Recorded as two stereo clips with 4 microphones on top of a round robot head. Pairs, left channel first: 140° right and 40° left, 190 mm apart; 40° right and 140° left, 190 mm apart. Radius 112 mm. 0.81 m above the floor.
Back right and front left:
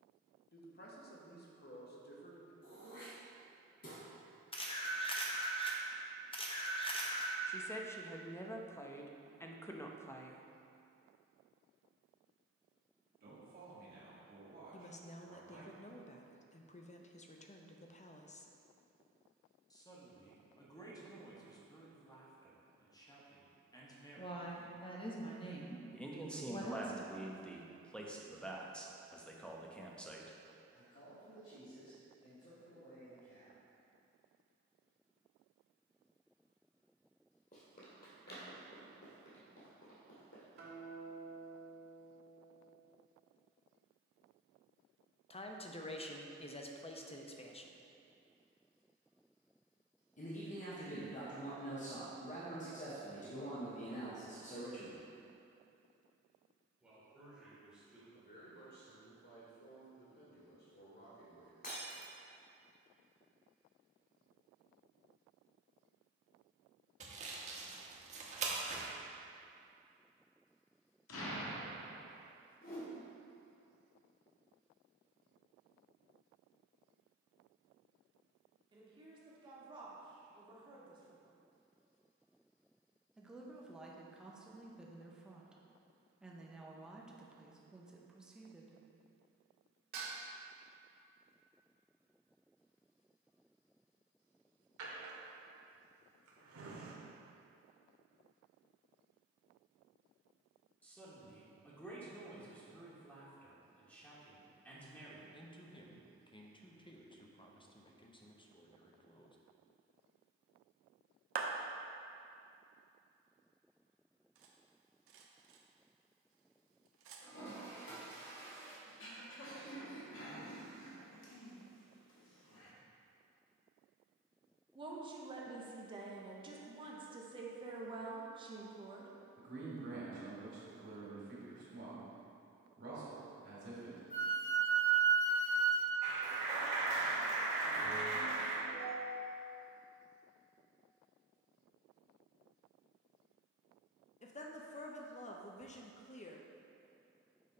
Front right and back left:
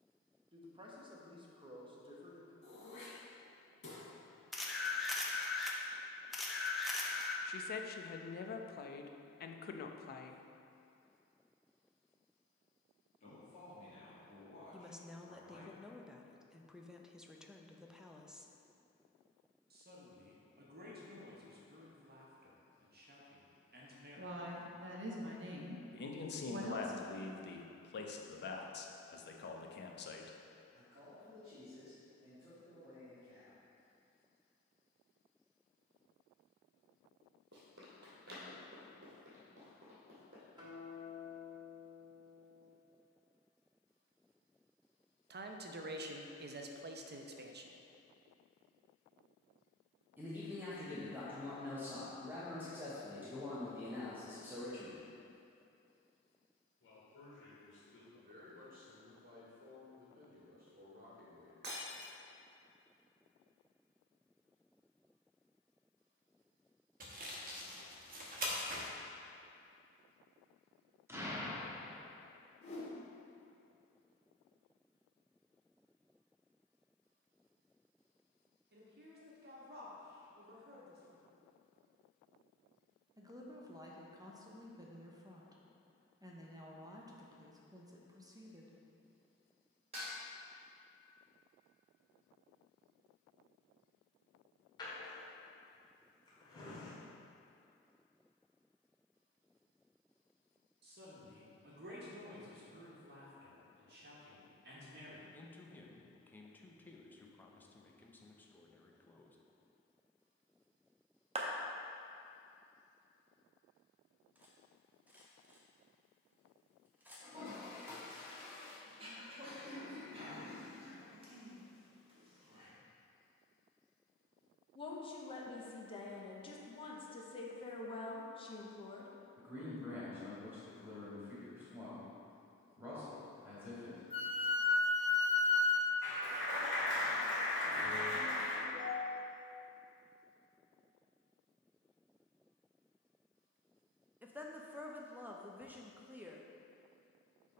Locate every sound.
0.5 s a man speaking: 160° right, 1.1 m
2.6 s throat clearing: 95° right, 1.6 m
4.5 s a camera shutter: 130° right, 0.9 m
7.5 s a woman speaking: 65° right, 0.6 m
13.2 s a man speaking: 10° left, 2 m
14.7 s a woman speaking: 135° right, 0.6 m
19.7 s a man speaking: 150° left, 1.1 m
24.2 s a woman speaking: 155° left, 0.9 m
25.9 s a man speaking: 55° right, 0.8 m
30.7 s a man speaking: 175° right, 2 m
37.5 s running footsteps: 165° left, 1.6 m; by 40.4 s 160° right, 2.5 m
40.6 s a guitar: 70° left, 1.6 m
45.3 s a man speaking: 165° left, 0.6 m
50.2 s a man speaking: 145° right, 1.1 m
56.8 s a man speaking: 45° right, 1.9 m
58.1 s a man speaking: 175° right, 1.9 m
61.6 s breaking glass: 175° left, 1.9 m
67.0 s sawing: 95° left, 1.0 m
71.1 s an explosion: 140° right, 1.0 m
72.6 s a whoosh: 95° right, 1.4 m
78.7 s a woman speaking: 105° left, 1.1 m
83.2 s a woman speaking: 120° left, 0.9 m
89.9 s dishes clattering: 80° left, 1.6 m
94.8 s a drawer: 30° left, 1.2 m
100.8 s a man speaking: 140° left, 1.3 m
105.3 s a man speaking: 110° right, 0.7 m
111.3 s a clap: 80° left, 0.8 m
114.3 s cutlery clinking: 60° left, 0.8 m
117.2 s a toilet flushing: 145° right, 2.5 m
118.9 s throat clearing: 155° right, 1.2 m
124.8 s a woman speaking: straight ahead, 1.0 m
129.4 s a man speaking: 60° left, 2.5 m
134.1 s a flute: 95° right, 1.7 m
136.0 s a clap: 15° right, 2 m
138.7 s a ringtone: 130° right, 2.5 m
144.2 s a woman speaking: 145° right, 0.5 m
145.6 s a toilet flushing: 75° left, 1.5 m